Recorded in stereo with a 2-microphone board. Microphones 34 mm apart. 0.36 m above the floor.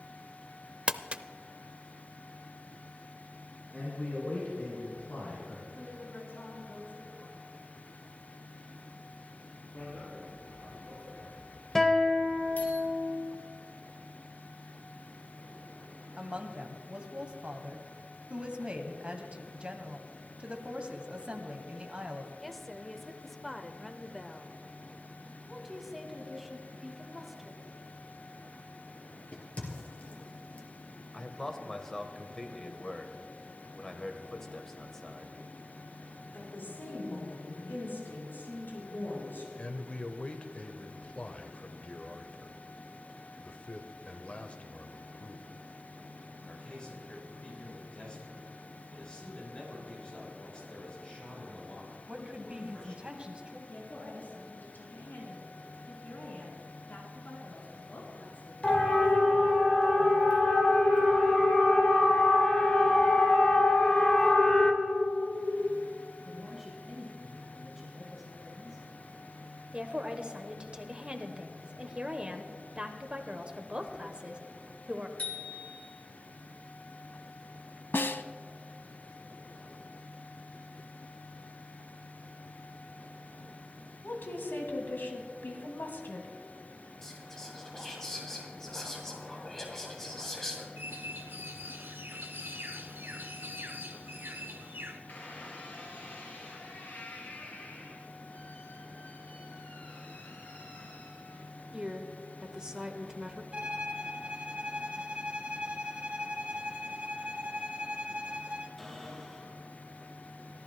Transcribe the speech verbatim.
And we await a reply. Among them was Wolf's father, who was made adjutant general to the forces assembling in the Isle of... Yes, sir, he has hit the spot and rung the bell. What do you say to the bishop be for muster? I had lost myself completely at work when I heard footsteps outside. At the same moment, instinct seemed to warn us. And we await a reply from dear Arthur, the fifth and last of our group. Our case appeared particularly desperate. It seemed it never gives up once there is a shot in the lock. What could be his intentions toward? Therefore, I decided to take a hand in it. And here I am, Doctor Buffalo, both Therefore, I decided to take a hand in things, and here I am, backed by girls from both classes who are... What do you say to a dish of beef and mustard? Here, at the site which met her.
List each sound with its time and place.
0.9 s crumpling: 30° right (ahead or behind), 0.5 m
3.7 s a man speaking: 55° left (ahead or behind), 3 m
5.7 s a woman speaking: 70° left (ahead or behind), 5.5 m
9.8 s a bicycle bell: 50° left (ahead or behind), 6.5 m
11.8 s a guitar: 5° left (ahead or behind), 1.7 m
16.2 s a woman speaking: 35° right (ahead or behind), 1.7 m
22.4 s a woman speaking: centre (ahead or behind), 0.9 m
25.5 s a woman speaking: 5° right (ahead or behind), 2.0 m
29.3 s a crack: 45° left (ahead or behind), 3 m
31.1 s a man speaking: 15° left (ahead or behind), 1.5 m
36.3 s a woman speaking: 70° left (ahead or behind), 6.5 m
39.6 s a man speaking: 35° left (ahead or behind), 1.0 m
46.5 s a man speaking: 25° left (ahead or behind), 6 m
52.1 s a woman speaking: 30° right (ahead or behind), 2 m
53.7 s a woman speaking: 60° left (ahead or behind), 4 m
58.6 s a siren: 30° left (ahead or behind), 7 m; by 64.7 s 20° left (ahead or behind), 1.5 m
66.2 s a man speaking: 10° right (ahead or behind), 3.5 m
69.7 s a woman speaking: 30° right (ahead or behind), 1.3 m
75.2 s a bicycle bell: 45° left (ahead or behind), 3 m
77.9 s a snare drum: 75° left (ahead or behind), 0.7 m
84.0 s a woman speaking: 65° left (ahead or behind), 2 m
87.0 s whispering: 15° left (ahead or behind), 2 m
90.8 s a bird: 80° right, 1.4 m
95.1 s a squeak: 65° left (ahead or behind), 4.5 m
101.7 s a woman speaking: 20° right (ahead or behind), 1.4 m
103.5 s a violin: 35° right (ahead or behind), 1.3 m
108.8 s a cupboard door: 15° left (ahead or behind), 4.5 m